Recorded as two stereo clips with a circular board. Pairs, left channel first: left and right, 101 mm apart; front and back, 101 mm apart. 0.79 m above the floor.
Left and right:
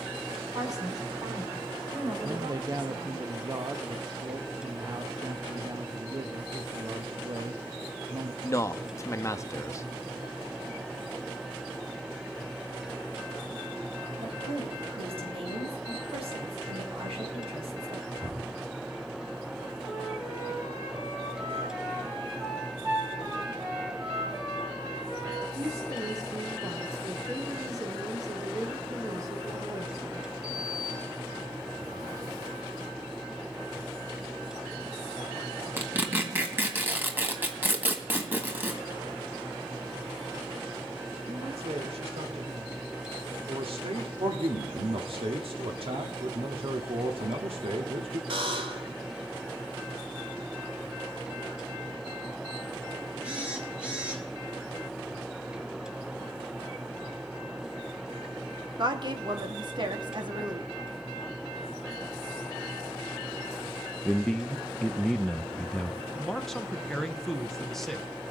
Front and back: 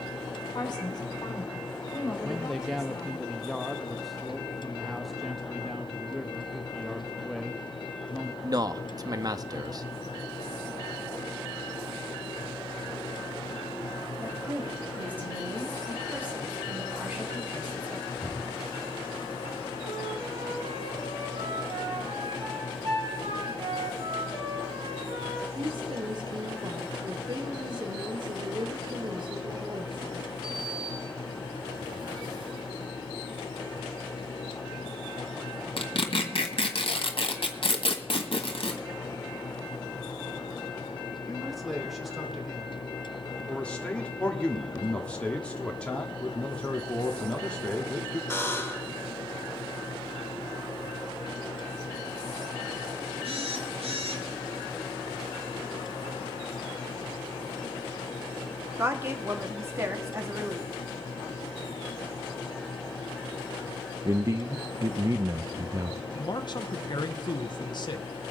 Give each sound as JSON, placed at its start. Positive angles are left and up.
{"t": 0.5, "sound": "a woman speaking", "azimuth_deg": -40, "distance_m": 3.0}
{"t": 2.2, "sound": "a man speaking", "azimuth_deg": -90, "distance_m": 0.6}
{"t": 8.4, "sound": "a man speaking", "azimuth_deg": 140, "distance_m": 0.8}
{"t": 14.2, "sound": "a woman speaking", "azimuth_deg": -105, "distance_m": 4.5}
{"t": 18.1, "sound": "a whoosh", "azimuth_deg": -140, "distance_m": 6.0}
{"t": 19.8, "sound": "a flute", "azimuth_deg": -140, "distance_m": 7.5}
{"t": 25.6, "sound": "a woman speaking", "azimuth_deg": -145, "distance_m": 2.5}
{"t": 30.4, "sound": "a sliding door", "azimuth_deg": -140, "distance_m": 3.0}
{"t": 35.8, "sound": "tearing paper", "azimuth_deg": -20, "distance_m": 1.6}
{"t": 41.3, "sound": "a man speaking", "azimuth_deg": -90, "distance_m": 2.0}
{"t": 43.5, "sound": "a man speaking", "azimuth_deg": -80, "distance_m": 1.6}
{"t": 48.3, "sound": "a buzzer", "azimuth_deg": -65, "distance_m": 1.8}
{"t": 53.2, "sound": "a phone buzzing", "azimuth_deg": -170, "distance_m": 2.0}
{"t": 58.8, "sound": "a woman speaking", "azimuth_deg": -120, "distance_m": 1.6}
{"t": 64.0, "sound": "a man speaking", "azimuth_deg": 170, "distance_m": 0.6}
{"t": 66.2, "sound": "a man speaking", "azimuth_deg": 5, "distance_m": 1.1}